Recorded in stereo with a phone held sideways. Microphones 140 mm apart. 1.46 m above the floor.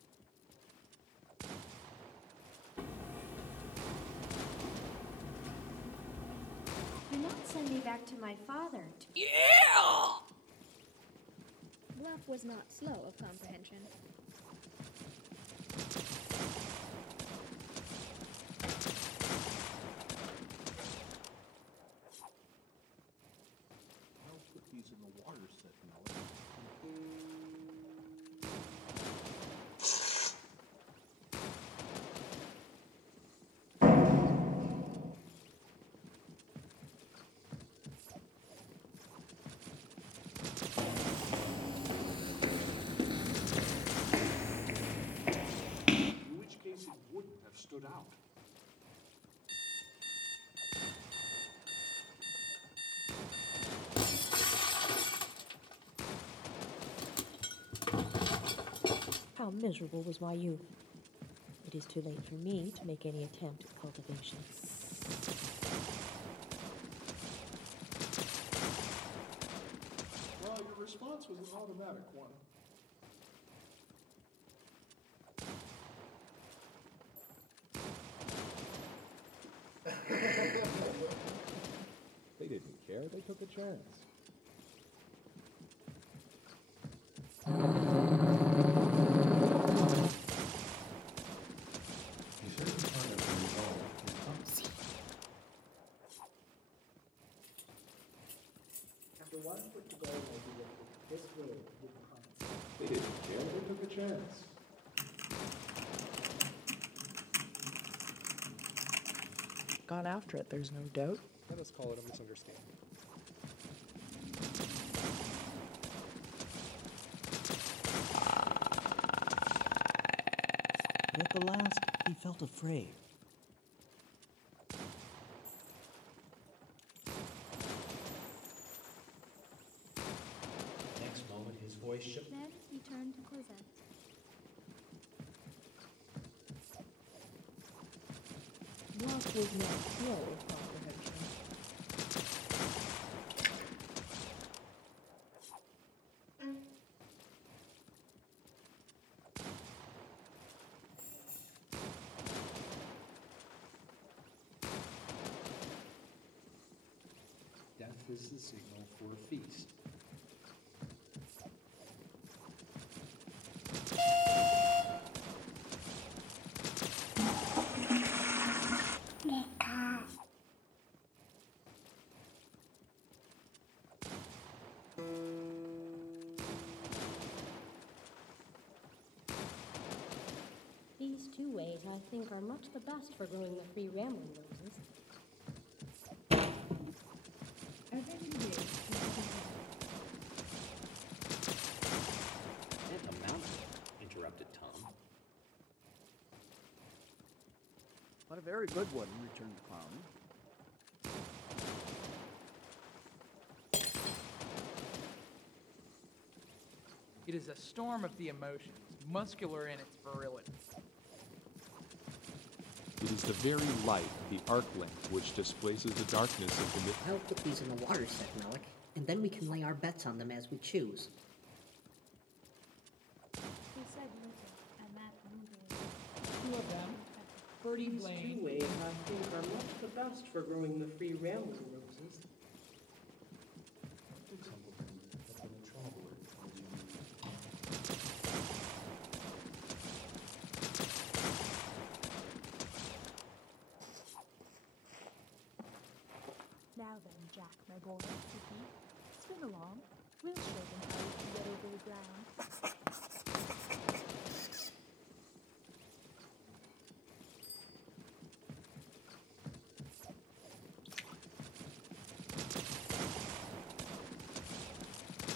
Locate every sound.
2.8 s hammering: 15° right (ahead or behind), 4 m
7.1 s a woman speaking: centre (ahead or behind), 3.5 m
9.2 s a shout: 40° right (ahead or behind), 0.8 m
11.9 s a woman speaking: 65° right (ahead or behind), 0.6 m
18.6 s a sliding door: centre (ahead or behind), 3 m
24.2 s a man speaking: 50° right (ahead or behind), 1.5 m
26.8 s a guitar: 45° right (ahead or behind), 6.5 m
29.8 s tearing paper: 40° left (ahead or behind), 1.5 m
33.8 s a door slam: 65° right (ahead or behind), 1.6 m
40.8 s footsteps: 35° right (ahead or behind), 2.5 m; by 46.1 s 5° right (ahead or behind), 2.5 m
46.2 s a man speaking: 25° right (ahead or behind), 4 m
49.5 s an alarm clock: 35° right (ahead or behind), 4.5 m
54.0 s breaking glass: 30° left (ahead or behind), 1.2 m
59.4 s a woman speaking: 45° left (ahead or behind), 0.8 m
64.4 s a hiss: 65° right (ahead or behind), 3 m
70.4 s a woman speaking: 50° right (ahead or behind), 4 m
77.2 s a dropped coin: 75° right (ahead or behind), 8.5 m
79.4 s laughter: 80° right, 0.8 m
82.4 s a man speaking: 50° right (ahead or behind), 0.9 m
87.5 s breathing: 10° right (ahead or behind), 0.9 m
92.4 s a man speaking: 50° right (ahead or behind), 8 m
94.5 s whispering: 75° right (ahead or behind), 1.9 m
97.4 s keys jangling: 75° left (ahead or behind), 3 m
99.2 s a man speaking: 80° right, 5.5 m
102.8 s a man speaking: 60° right (ahead or behind), 4 m
105.0 s typing on a keyboard: 20° right (ahead or behind), 0.6 m
109.9 s a woman speaking: 5° right (ahead or behind), 0.7 m
111.5 s a man speaking: 55° left (ahead or behind), 0.7 m
113.8 s snoring: 20° right (ahead or behind), 3.5 m
118.1 s a rattle: 75° left (ahead or behind), 0.5 m
121.1 s a man speaking: 45° left (ahead or behind), 0.6 m
125.5 s a dropped coin: 50° right (ahead or behind), 8 m
130.9 s a man speaking: 65° right (ahead or behind), 7.5 m
132.3 s a woman speaking: 5° left (ahead or behind), 1.4 m
138.9 s a woman speaking: 60° left (ahead or behind), 1.8 m
143.3 s a splash: 75° left (ahead or behind), 3 m
146.4 s a violin: 20° right (ahead or behind), 2.5 m
150.9 s keys jangling: 75° left (ahead or behind), 5 m
157.8 s a man speaking: 70° left (ahead or behind), 3 m
164.0 s an alarm: 65° right (ahead or behind), 4 m
167.2 s a toilet flushing: 15° right (ahead or behind), 0.5 m
169.1 s a child speaking: 10° left (ahead or behind), 0.7 m
175.0 s a guitar: 20° right (ahead or behind), 1.8 m
181.0 s a woman speaking: 35° left (ahead or behind), 1.9 m
186.3 s a sliding door: 45° right (ahead or behind), 0.8 m
187.9 s a woman speaking: 85° left, 2.5 m
192.9 s a man speaking: 75° left (ahead or behind), 4.5 m
198.3 s a man speaking: 15° right (ahead or behind), 0.6 m
203.7 s breaking glass: 55° left (ahead or behind), 2.5 m
207.3 s a woman speaking: centre (ahead or behind), 1.2 m
213.0 s a man speaking: 40° left (ahead or behind), 0.5 m
217.0 s a man speaking: 80° right, 1.8 m
223.8 s a woman speaking: 60° right (ahead or behind), 3 m
226.4 s a woman speaking: 35° left (ahead or behind), 2 m
227.8 s a woman speaking: 90° right, 5 m
234.1 s a man speaking: 25° right (ahead or behind), 6 m
237.1 s a microwave: 40° right (ahead or behind), 10 m
243.8 s footsteps: 60° right (ahead or behind), 3 m; by 246.5 s 50° right (ahead or behind), 5 m
246.8 s a woman speaking: 25° right (ahead or behind), 0.9 m
252.4 s writing: 20° right (ahead or behind), 0.8 m
254.3 s a squeak: 20° left (ahead or behind), 1.6 m
257.4 s a bicycle bell: 50° right (ahead or behind), 4.5 m
260.9 s a splash: 5° left (ahead or behind), 1.8 m